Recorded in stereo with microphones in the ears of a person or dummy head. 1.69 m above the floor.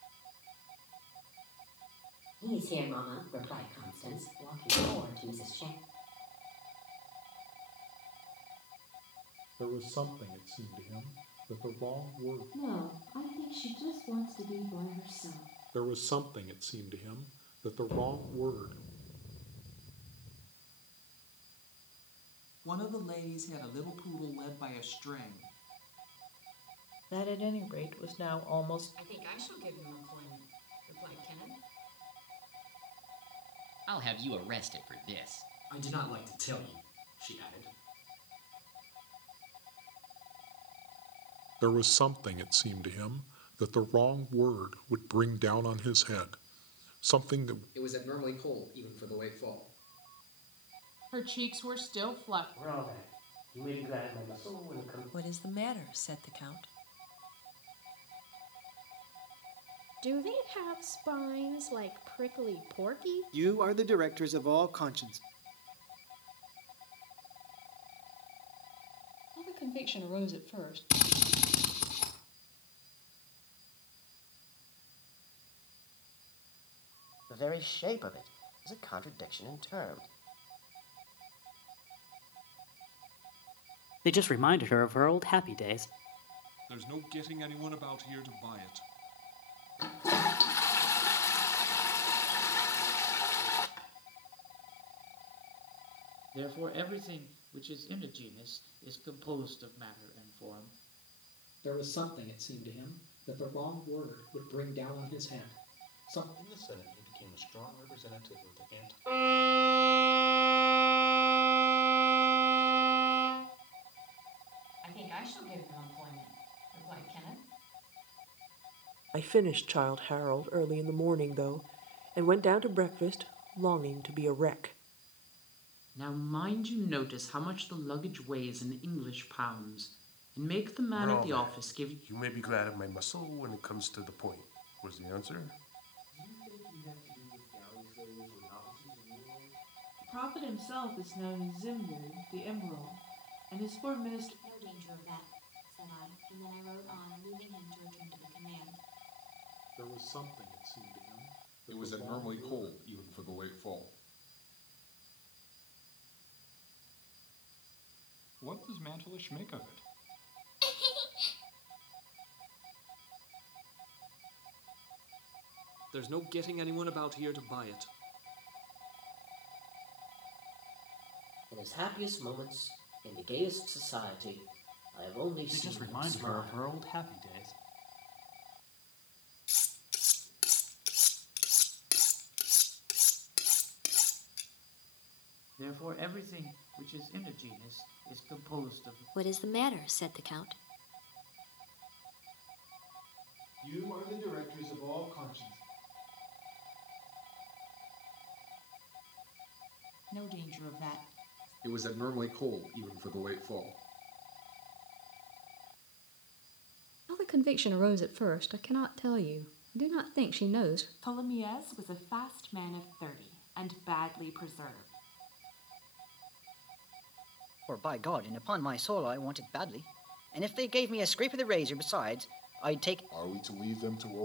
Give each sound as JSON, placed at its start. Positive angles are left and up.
{"t": 2.4, "sound": "a woman speaking", "side_deg": 15, "distance_m": 8.0}
{"t": 4.7, "sound": "a gunshot", "side_deg": 40, "distance_m": 5.5}
{"t": 9.6, "sound": "a man speaking", "side_deg": -45, "distance_m": 1.4}
{"t": 12.5, "sound": "a woman speaking", "side_deg": 25, "distance_m": 4.5}
{"t": 15.7, "sound": "a man speaking", "side_deg": -35, "distance_m": 0.9}
{"t": 17.9, "sound": "an explosion", "side_deg": 35, "distance_m": 0.7}
{"t": 22.6, "sound": "a woman speaking", "side_deg": 65, "distance_m": 2.5}
{"t": 27.1, "sound": "a woman speaking", "side_deg": 40, "distance_m": 1.5}
{"t": 29.0, "sound": "a woman speaking", "side_deg": -80, "distance_m": 8.5}
{"t": 33.9, "sound": "a man speaking", "side_deg": -60, "distance_m": 1.1}
{"t": 35.7, "sound": "a man speaking", "side_deg": 70, "distance_m": 5.0}
{"t": 41.6, "sound": "a man speaking", "side_deg": -90, "distance_m": 0.6}
{"t": 47.8, "sound": "a man speaking", "side_deg": 85, "distance_m": 5.0}
{"t": 51.1, "sound": "a woman speaking", "side_deg": -25, "distance_m": 1.6}
{"t": 52.6, "sound": "a man speaking", "side_deg": 15, "distance_m": 9.0}
{"t": 55.1, "sound": "a woman speaking", "side_deg": 60, "distance_m": 0.9}
{"t": 60.0, "sound": "a woman speaking", "side_deg": -85, "distance_m": 0.7}
{"t": 63.3, "sound": "a man speaking", "side_deg": -50, "distance_m": 0.5}
{"t": 69.4, "sound": "a woman speaking", "side_deg": 35, "distance_m": 2.5}
{"t": 70.9, "sound": "a drill", "side_deg": 45, "distance_m": 1.4}
{"t": 77.3, "sound": "a man speaking", "side_deg": 20, "distance_m": 1.0}
{"t": 84.0, "sound": "a man speaking", "side_deg": 45, "distance_m": 0.5}
{"t": 86.7, "sound": "a man speaking", "side_deg": -70, "distance_m": 1.4}
{"t": 89.8, "sound": "a toilet flushing", "side_deg": 20, "distance_m": 1.2}
{"t": 93.8, "sound": "tapping", "side_deg": 15, "distance_m": 3.0}
{"t": 96.3, "sound": "a man speaking", "side_deg": -25, "distance_m": 3.0}
{"t": 101.6, "sound": "a man speaking", "side_deg": 60, "distance_m": 4.5}
{"t": 106.4, "sound": "a man speaking", "side_deg": 25, "distance_m": 6.5}
{"t": 109.1, "sound": "a violin", "side_deg": -10, "distance_m": 1.5}
{"t": 114.8, "sound": "a woman speaking", "side_deg": 0, "distance_m": 9.5}
{"t": 119.1, "sound": "a woman speaking", "side_deg": -40, "distance_m": 0.6}
{"t": 126.0, "sound": "a woman speaking", "side_deg": 0, "distance_m": 2.5}
{"t": 130.9, "sound": "a man speaking", "side_deg": 70, "distance_m": 1.2}
{"t": 136.1, "sound": "a man speaking", "side_deg": 20, "distance_m": 8.0}
{"t": 140.0, "sound": "a woman speaking", "side_deg": 5, "distance_m": 3.5}
{"t": 144.4, "sound": "a woman speaking", "side_deg": -75, "distance_m": 8.0}
{"t": 149.8, "sound": "a man speaking", "side_deg": 20, "distance_m": 4.0}
{"t": 151.7, "sound": "a man speaking", "side_deg": 30, "distance_m": 2.0}
{"t": 158.4, "sound": "a man speaking", "side_deg": 15, "distance_m": 2.0}
{"t": 160.6, "sound": "a giggle", "side_deg": 30, "distance_m": 2.0}
{"t": 165.9, "sound": "a man speaking", "side_deg": -65, "distance_m": 0.9}
{"t": 171.5, "sound": "a man speaking", "side_deg": -15, "distance_m": 6.5}
{"t": 175.5, "sound": "a man speaking", "side_deg": 25, "distance_m": 1.8}
{"t": 179.5, "sound": "cutlery clinking", "side_deg": 50, "distance_m": 1.4}
{"t": 185.6, "sound": "a man speaking", "side_deg": -15, "distance_m": 2.5}
{"t": 189.2, "sound": "a woman speaking", "side_deg": 70, "distance_m": 0.7}
{"t": 193.6, "sound": "a man speaking", "side_deg": 15, "distance_m": 9.5}
{"t": 200.1, "sound": "a woman speaking", "side_deg": 60, "distance_m": 2.0}
{"t": 201.6, "sound": "a man speaking", "side_deg": -15, "distance_m": 2.0}
{"t": 207.1, "sound": "a woman speaking", "side_deg": -85, "distance_m": 0.6}
{"t": 211.0, "sound": "a woman speaking", "side_deg": 25, "distance_m": 1.8}
{"t": 217.7, "sound": "a man speaking", "side_deg": 0, "distance_m": 0.6}
{"t": 223.1, "sound": "a man speaking", "side_deg": 25, "distance_m": 1.6}